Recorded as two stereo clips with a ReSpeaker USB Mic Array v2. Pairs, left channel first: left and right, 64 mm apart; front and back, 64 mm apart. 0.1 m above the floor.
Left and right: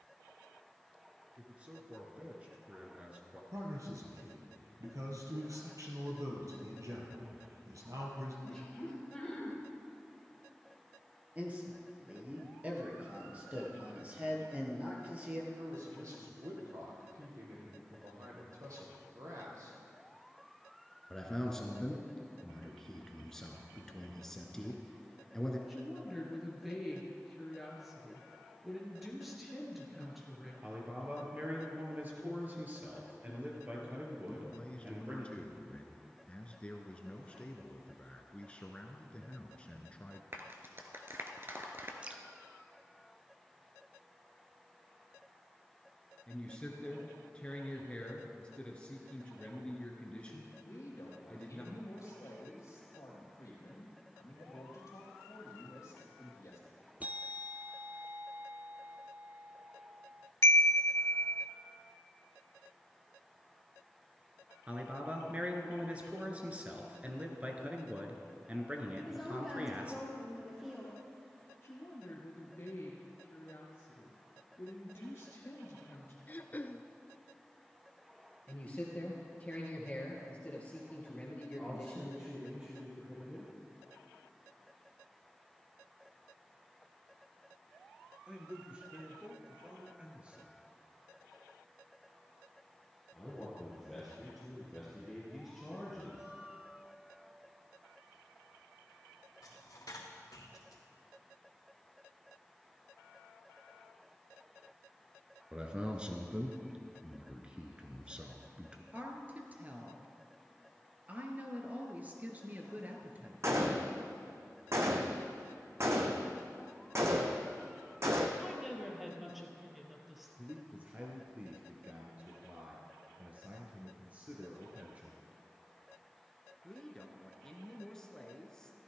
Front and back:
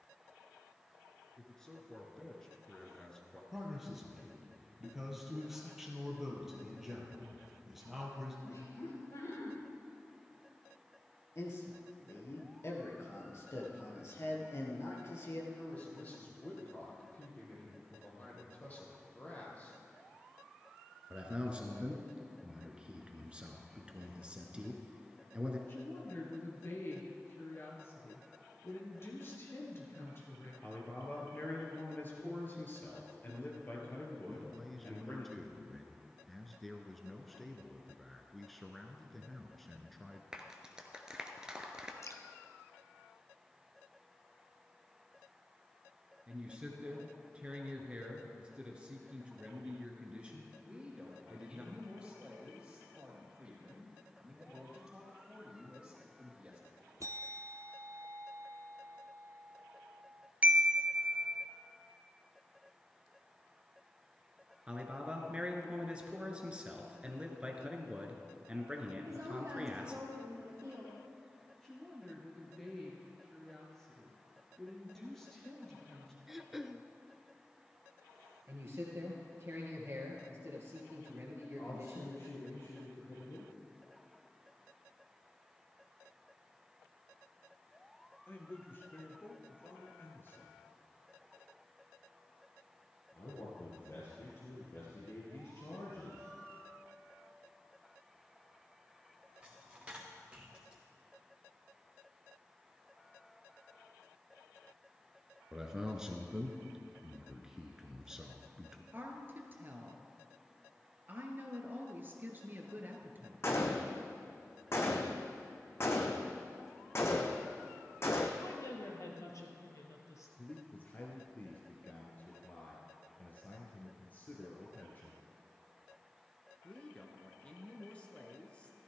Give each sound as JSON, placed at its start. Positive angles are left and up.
{"t": 1.4, "sound": "a man speaking", "azimuth_deg": -65, "distance_m": 1.4}
{"t": 3.5, "sound": "a man speaking", "azimuth_deg": -95, "distance_m": 2.5}
{"t": 8.4, "sound": "laughter", "azimuth_deg": 10, "distance_m": 3.0}
{"t": 11.3, "sound": "a man speaking", "azimuth_deg": -30, "distance_m": 2.5}
{"t": 15.5, "sound": "a man speaking", "azimuth_deg": -60, "distance_m": 3.5}
{"t": 21.1, "sound": "a man speaking", "azimuth_deg": 160, "distance_m": 1.3}
{"t": 25.7, "sound": "a woman speaking", "azimuth_deg": -5, "distance_m": 2.0}
{"t": 30.6, "sound": "a man speaking", "azimuth_deg": -40, "distance_m": 2.0}
{"t": 34.2, "sound": "a man speaking", "azimuth_deg": 85, "distance_m": 1.1}
{"t": 40.3, "sound": "a clap", "azimuth_deg": -110, "distance_m": 1.1}
{"t": 42.0, "sound": "dripping", "azimuth_deg": -20, "distance_m": 0.8}
{"t": 46.3, "sound": "a man speaking", "azimuth_deg": 135, "distance_m": 1.6}
{"t": 50.6, "sound": "a man speaking", "azimuth_deg": 105, "distance_m": 4.0}
{"t": 57.0, "sound": "a bell", "azimuth_deg": -150, "distance_m": 0.6}
{"t": 60.4, "sound": "a chime", "azimuth_deg": 120, "distance_m": 0.5}
{"t": 64.7, "sound": "a man speaking", "azimuth_deg": -130, "distance_m": 1.3}
{"t": 69.0, "sound": "a woman speaking", "azimuth_deg": -175, "distance_m": 3.0}
{"t": 71.6, "sound": "a woman speaking", "azimuth_deg": 80, "distance_m": 1.6}
{"t": 76.3, "sound": "throat clearing", "azimuth_deg": 100, "distance_m": 0.6}
{"t": 78.5, "sound": "a man speaking", "azimuth_deg": 150, "distance_m": 2.5}
{"t": 81.6, "sound": "a man speaking", "azimuth_deg": -15, "distance_m": 3.0}
{"t": 88.3, "sound": "a man speaking", "azimuth_deg": -25, "distance_m": 1.6}
{"t": 93.1, "sound": "a man speaking", "azimuth_deg": 0, "distance_m": 2.5}
{"t": 96.2, "sound": "a guitar", "azimuth_deg": -135, "distance_m": 5.0}
{"t": 99.4, "sound": "a dropped coin", "azimuth_deg": 110, "distance_m": 2.0}
{"t": 105.5, "sound": "a man speaking", "azimuth_deg": -120, "distance_m": 1.1}
{"t": 108.9, "sound": "a woman speaking", "azimuth_deg": -140, "distance_m": 1.4}
{"t": 113.4, "sound": "a gunshot", "azimuth_deg": -45, "distance_m": 1.2}
{"t": 118.4, "sound": "a woman speaking", "azimuth_deg": -5, "distance_m": 1.8}
{"t": 120.4, "sound": "a man speaking", "azimuth_deg": -40, "distance_m": 1.3}
{"t": 126.6, "sound": "a man speaking", "azimuth_deg": 30, "distance_m": 1.1}